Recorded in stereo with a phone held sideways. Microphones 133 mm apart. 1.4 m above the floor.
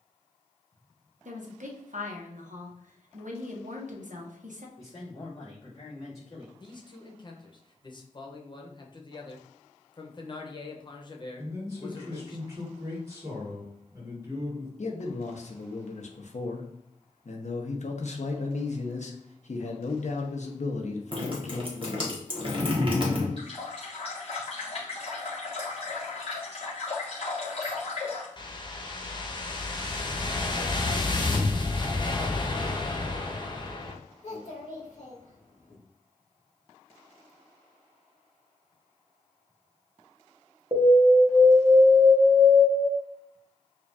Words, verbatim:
There was a big fire in the hall, and when he had warmed himself, he said, "We spend more money preparing men to kill you." These two encounters, this falling one after the other, from Thénardier upon Javert, and then Sir Tristram took great sorrow and endured with... He had been lost in the wilderness before, and though he felt a slight uneasiness, he had no doubt of his ability to find the camp.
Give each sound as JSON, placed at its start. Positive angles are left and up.
{"t": 1.2, "sound": "a woman speaking", "side_deg": -70, "distance_m": 0.8}
{"t": 4.8, "sound": "a man speaking", "side_deg": 45, "distance_m": 1.6}
{"t": 6.6, "sound": "a man speaking", "side_deg": 35, "distance_m": 0.7}
{"t": 11.4, "sound": "a man speaking", "side_deg": -30, "distance_m": 1.9}
{"t": 14.8, "sound": "a man speaking", "side_deg": 60, "distance_m": 0.8}
{"t": 21.1, "sound": "dripping", "side_deg": -40, "distance_m": 1.1}
{"t": 23.4, "sound": "a running tap", "side_deg": 45, "distance_m": 2.0}
{"t": 28.4, "sound": "a whoosh", "side_deg": 35, "distance_m": 0.8}
{"t": 34.2, "sound": "a child speaking", "side_deg": 60, "distance_m": 2.0}
{"t": 40.7, "sound": "an alarm", "side_deg": -40, "distance_m": 0.9}